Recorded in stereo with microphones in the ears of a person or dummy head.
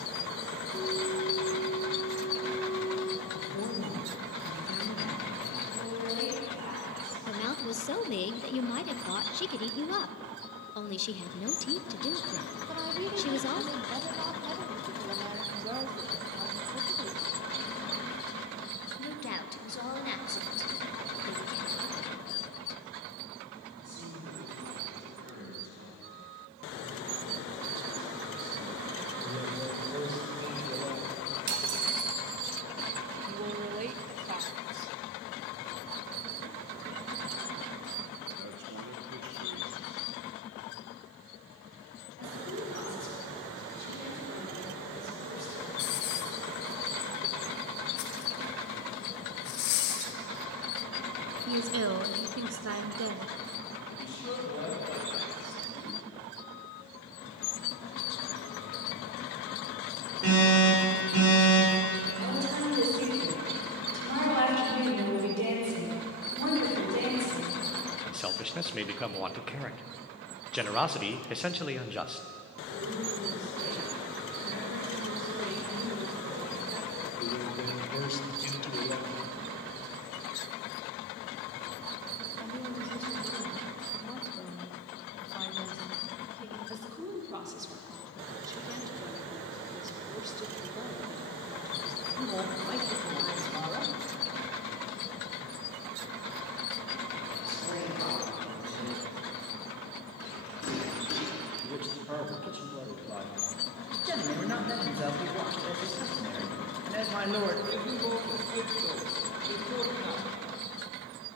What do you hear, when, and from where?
0.7 s a flute: 50° left (ahead or behind), 5 m
3.2 s a woman speaking: 55° left (ahead or behind), 1.9 m
5.7 s a woman speaking: 30° right (ahead or behind), 5 m
7.3 s a woman speaking: 35° left (ahead or behind), 0.5 m
12.7 s a woman speaking: 20° right (ahead or behind), 0.7 m
19.0 s a woman speaking: 50° left (ahead or behind), 1.1 m
23.8 s a man speaking: 55° right (ahead or behind), 4 m
29.2 s a man speaking: 30° right (ahead or behind), 3.5 m
31.5 s dishes clattering: 60° right (ahead or behind), 0.7 m
33.3 s a woman speaking: 45° right (ahead or behind), 0.6 m
38.4 s a man speaking: 55° right (ahead or behind), 0.9 m
42.2 s a woman speaking: 40° right (ahead or behind), 6.5 m
45.8 s a hiss: 45° left (ahead or behind), 0.7 m
51.5 s a woman speaking: 70° right (ahead or behind), 0.7 m
53.9 s a man speaking: 55° left (ahead or behind), 2.5 m
60.2 s an alarm: 50° right (ahead or behind), 5 m
62.2 s a woman speaking: 85° right, 4.5 m
68.1 s a man speaking: centre (ahead or behind), 0.6 m
72.7 s a woman speaking: 70° right (ahead or behind), 4.5 m
77.2 s a man speaking: 45° left (ahead or behind), 1.4 m
82.4 s a woman speaking: 10° left (ahead or behind), 0.9 m
86.7 s a woman speaking: 25° right (ahead or behind), 1.6 m
92.2 s a man speaking: 5° right (ahead or behind), 2.5 m
97.4 s a man speaking: 85° right, 4 m
100.2 s a rattle: 60° left (ahead or behind), 4.5 m
101.6 s a man speaking: 15° right (ahead or behind), 1.8 m
107.7 s a man speaking: 30° right (ahead or behind), 2 m